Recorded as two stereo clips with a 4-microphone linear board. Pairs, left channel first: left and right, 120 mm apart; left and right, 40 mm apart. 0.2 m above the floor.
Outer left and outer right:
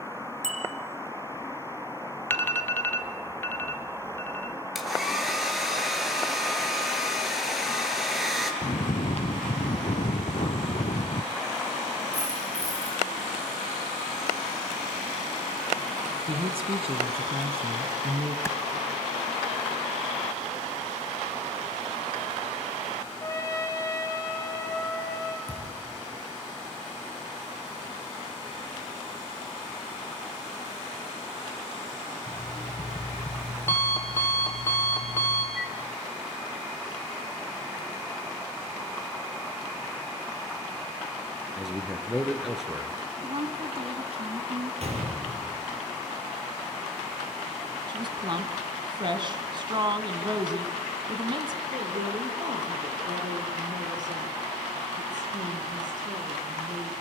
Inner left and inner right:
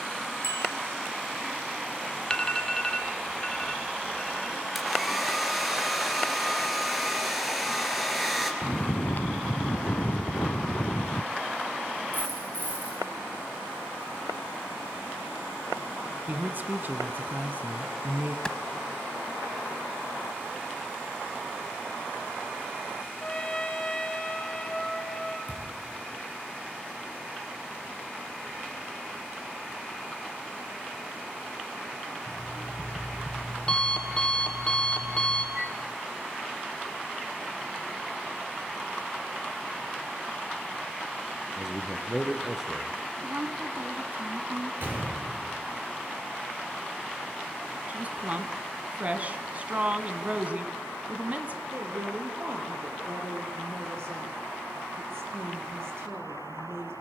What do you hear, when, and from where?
0.4 s a bicycle bell: 65° right (ahead or behind), 3.5 m
2.3 s an alarm: 15° left (ahead or behind), 1.2 m
4.8 s a hair dryer: centre (ahead or behind), 4 m
8.6 s snoring: 55° left (ahead or behind), 0.5 m
12.1 s a dropped coin: 60° right (ahead or behind), 9.5 m
16.3 s a man speaking: 50° right (ahead or behind), 1.6 m
18.4 s a clap: 20° left (ahead or behind), 1.1 m
23.2 s a trumpet: 20° left (ahead or behind), 5.5 m
25.5 s a thud: 30° right (ahead or behind), 7 m
32.3 s an alarm clock: 20° left (ahead or behind), 4.5 m
35.5 s a flute: 5° right (ahead or behind), 1.7 m
41.6 s a man speaking: 5° right (ahead or behind), 2.5 m
43.2 s a woman speaking: 50° right (ahead or behind), 1.5 m
44.8 s a gunshot: 55° right (ahead or behind), 5.5 m
47.9 s a woman speaking: 35° right (ahead or behind), 1.9 m
51.7 s a woman speaking: 75° right (ahead or behind), 5.5 m